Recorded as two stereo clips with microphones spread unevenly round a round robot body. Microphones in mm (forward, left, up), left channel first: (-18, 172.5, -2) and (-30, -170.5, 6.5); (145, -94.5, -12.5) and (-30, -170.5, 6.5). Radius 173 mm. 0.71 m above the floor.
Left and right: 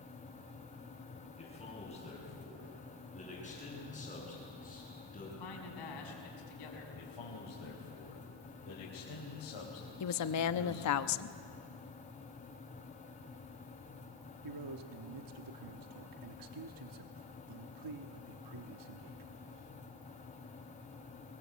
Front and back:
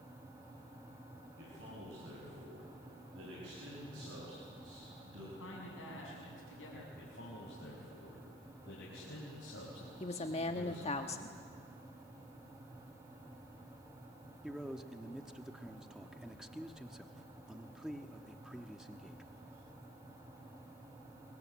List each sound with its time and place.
1.4 s a man speaking: 160° left, 8.5 m; by 5.3 s 155° left, 10.5 m
5.4 s a man speaking: 60° left, 5.5 m
7.0 s a man speaking: 75° left, 4.5 m
10.0 s a woman speaking: 70° left, 0.8 m
14.4 s a man speaking: 65° right, 1.2 m